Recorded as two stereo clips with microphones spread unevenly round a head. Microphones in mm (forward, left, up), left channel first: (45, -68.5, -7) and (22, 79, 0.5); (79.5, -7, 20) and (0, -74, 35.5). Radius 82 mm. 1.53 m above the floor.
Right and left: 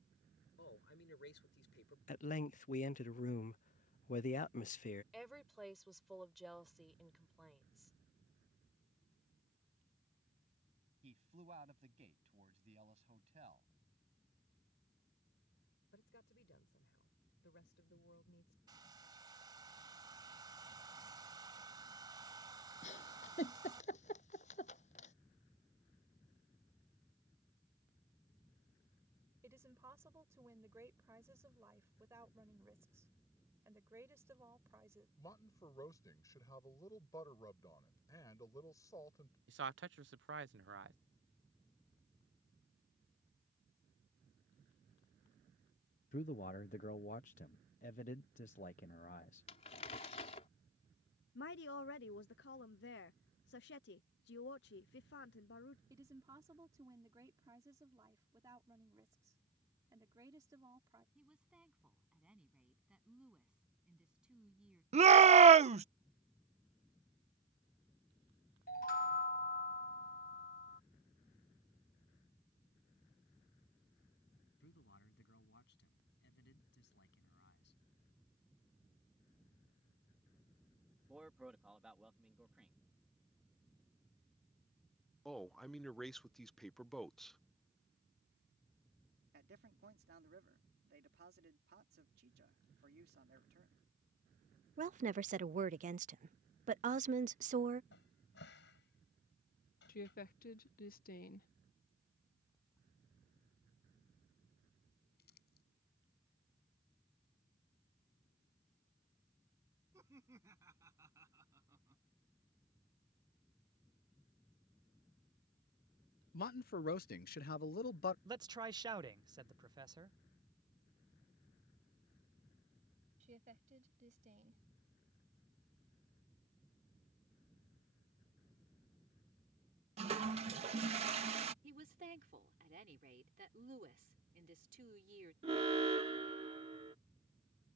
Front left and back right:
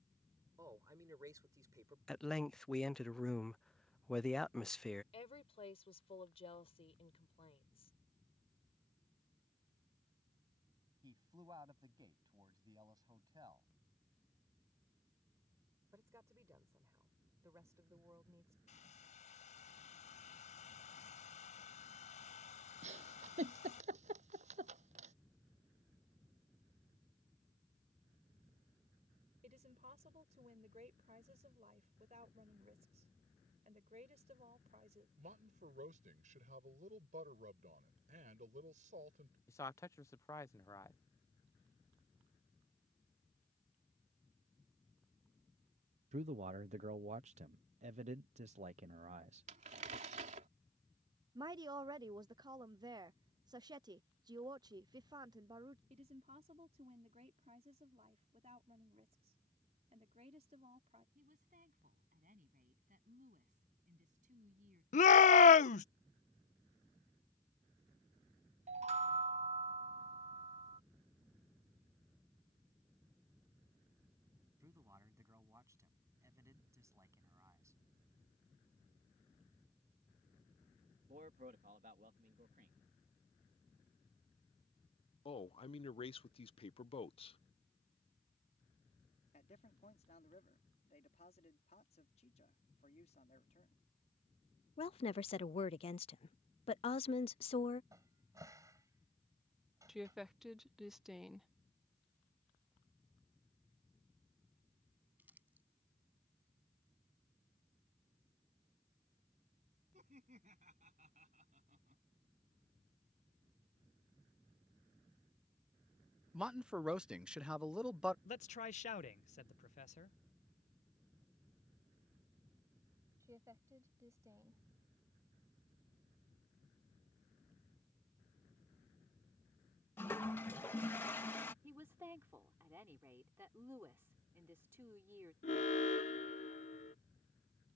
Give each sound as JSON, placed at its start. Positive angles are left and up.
{"t": 0.6, "sound": "a man speaking", "azimuth_deg": -80}
{"t": 2.1, "sound": "a man speaking", "azimuth_deg": -45}
{"t": 5.1, "sound": "a woman speaking", "azimuth_deg": 10}
{"t": 11.0, "sound": "a man speaking", "azimuth_deg": 155}
{"t": 15.9, "sound": "a woman speaking", "azimuth_deg": -80}
{"t": 18.7, "sound": "a hair dryer", "azimuth_deg": 35}
{"t": 22.8, "sound": "a giggle", "azimuth_deg": -135}
{"t": 29.4, "sound": "a woman speaking", "azimuth_deg": 175}
{"t": 35.2, "sound": "a man speaking", "azimuth_deg": -155}
{"t": 39.5, "sound": "a man speaking", "azimuth_deg": 110}
{"t": 46.1, "sound": "a man speaking", "azimuth_deg": -130}
{"t": 49.5, "sound": "crumpling", "azimuth_deg": -140}
{"t": 51.4, "sound": "a woman speaking", "azimuth_deg": -85}
{"t": 55.9, "sound": "a woman speaking", "azimuth_deg": 170}
{"t": 61.1, "sound": "a woman speaking", "azimuth_deg": -175}
{"t": 64.9, "sound": "a shout", "azimuth_deg": 55}
{"t": 68.7, "sound": "a chime", "azimuth_deg": -125}
{"t": 74.6, "sound": "a man speaking", "azimuth_deg": -80}
{"t": 81.1, "sound": "a man speaking", "azimuth_deg": -175}
{"t": 85.2, "sound": "a man speaking", "azimuth_deg": 5}
{"t": 89.3, "sound": "a man speaking", "azimuth_deg": 85}
{"t": 94.8, "sound": "a woman speaking", "azimuth_deg": 60}
{"t": 97.9, "sound": "a cupboard door", "azimuth_deg": -80}
{"t": 99.9, "sound": "a woman speaking", "azimuth_deg": -55}
{"t": 105.2, "sound": "crumpling", "azimuth_deg": -65}
{"t": 109.9, "sound": "laughter", "azimuth_deg": 175}
{"t": 116.3, "sound": "a man speaking", "azimuth_deg": -60}
{"t": 118.2, "sound": "a man speaking", "azimuth_deg": 35}
{"t": 123.2, "sound": "a woman speaking", "azimuth_deg": 150}
{"t": 130.0, "sound": "a toilet flushing", "azimuth_deg": 120}
{"t": 131.6, "sound": "a woman speaking", "azimuth_deg": 145}
{"t": 135.4, "sound": "an alarm", "azimuth_deg": 50}